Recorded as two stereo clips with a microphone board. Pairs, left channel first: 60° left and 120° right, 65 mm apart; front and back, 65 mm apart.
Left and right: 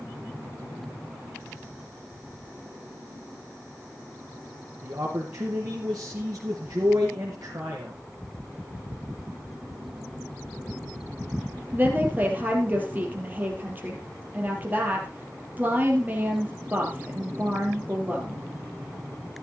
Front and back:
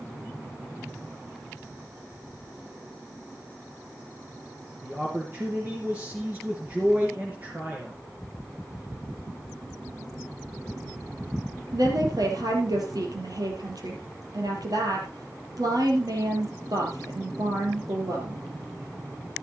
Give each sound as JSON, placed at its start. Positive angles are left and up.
{"t": 4.8, "sound": "a man speaking", "azimuth_deg": -120, "distance_m": 2.5}
{"t": 11.7, "sound": "a woman speaking", "azimuth_deg": 180, "distance_m": 3.5}